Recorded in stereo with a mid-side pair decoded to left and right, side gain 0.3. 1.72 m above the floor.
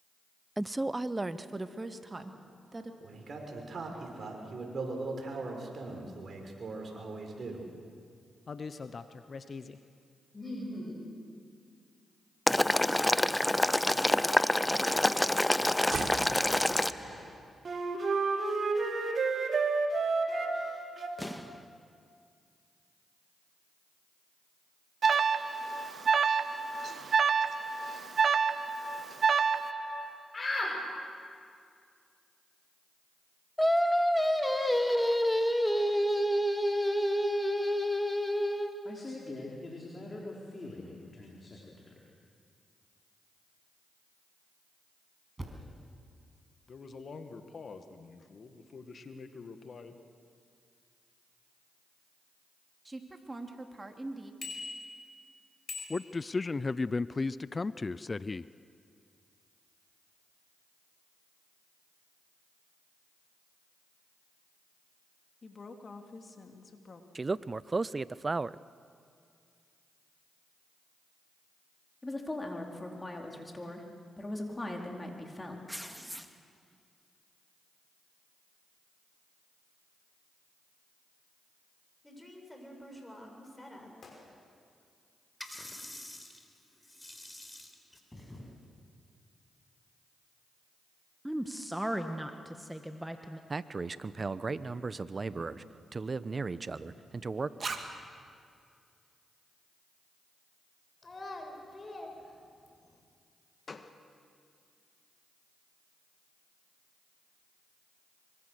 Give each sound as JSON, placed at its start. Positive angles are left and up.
{"t": 0.6, "sound": "a woman speaking", "azimuth_deg": -10, "distance_m": 0.6}
{"t": 3.0, "sound": "a man speaking", "azimuth_deg": -55, "distance_m": 5.5}
{"t": 8.5, "sound": "a man speaking", "azimuth_deg": 50, "distance_m": 1.0}
{"t": 10.3, "sound": "laughter", "azimuth_deg": 30, "distance_m": 7.0}
{"t": 12.5, "sound": "boiling", "azimuth_deg": 10, "distance_m": 0.7}
{"t": 15.9, "sound": "a door slam", "azimuth_deg": -60, "distance_m": 3.5}
{"t": 17.6, "sound": "a flute", "azimuth_deg": -60, "distance_m": 3.0}
{"t": 21.2, "sound": "an explosion", "azimuth_deg": 5, "distance_m": 1.7}
{"t": 25.0, "sound": "an alarm", "azimuth_deg": -65, "distance_m": 1.0}
{"t": 30.3, "sound": "a shout", "azimuth_deg": 35, "distance_m": 6.0}
{"t": 33.6, "sound": "singing", "azimuth_deg": 5, "distance_m": 2.5}
{"t": 38.9, "sound": "a man speaking", "azimuth_deg": 35, "distance_m": 4.5}
{"t": 45.4, "sound": "a thud", "azimuth_deg": -25, "distance_m": 4.5}
{"t": 46.7, "sound": "a man speaking", "azimuth_deg": 55, "distance_m": 2.0}
{"t": 52.9, "sound": "a woman speaking", "azimuth_deg": -25, "distance_m": 3.0}
{"t": 54.4, "sound": "a bicycle bell", "azimuth_deg": 50, "distance_m": 5.5}
{"t": 55.9, "sound": "a man speaking", "azimuth_deg": 35, "distance_m": 0.5}
{"t": 65.4, "sound": "a woman speaking", "azimuth_deg": 45, "distance_m": 3.0}
{"t": 67.2, "sound": "a man speaking", "azimuth_deg": -35, "distance_m": 0.6}
{"t": 72.0, "sound": "a woman speaking", "azimuth_deg": 20, "distance_m": 4.5}
{"t": 75.7, "sound": "tearing paper", "azimuth_deg": -5, "distance_m": 2.0}
{"t": 82.0, "sound": "a woman speaking", "azimuth_deg": 10, "distance_m": 7.0}
{"t": 84.0, "sound": "a gunshot", "azimuth_deg": 55, "distance_m": 6.0}
{"t": 85.4, "sound": "a running tap", "azimuth_deg": 15, "distance_m": 4.0}
{"t": 88.1, "sound": "a thud", "azimuth_deg": 15, "distance_m": 6.5}
{"t": 91.2, "sound": "a woman speaking", "azimuth_deg": -10, "distance_m": 1.4}
{"t": 93.5, "sound": "a man speaking", "azimuth_deg": -45, "distance_m": 1.0}
{"t": 97.6, "sound": "a zipper", "azimuth_deg": -55, "distance_m": 2.5}
{"t": 101.0, "sound": "a child speaking", "azimuth_deg": 35, "distance_m": 6.5}
{"t": 103.7, "sound": "a gunshot", "azimuth_deg": 45, "distance_m": 1.5}